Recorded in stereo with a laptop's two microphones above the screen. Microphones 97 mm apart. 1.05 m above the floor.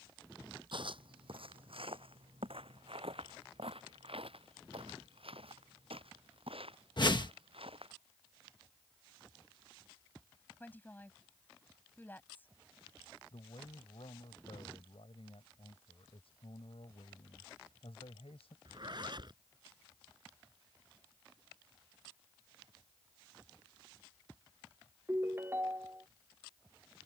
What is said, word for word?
Twenty-five. Boulettes. The wave roamer bird riding at anchor, its owner awaiting, as they hasten.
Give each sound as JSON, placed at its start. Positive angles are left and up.
{"t": 0.7, "sound": "footsteps", "side_deg": -60}
{"t": 7.0, "sound": "a whoosh", "side_deg": 50}
{"t": 10.6, "sound": "a woman speaking", "side_deg": 20}
{"t": 13.3, "sound": "a man speaking", "side_deg": 80}
{"t": 18.6, "sound": "a zipper", "side_deg": -50}
{"t": 25.1, "sound": "a ringtone", "side_deg": -25}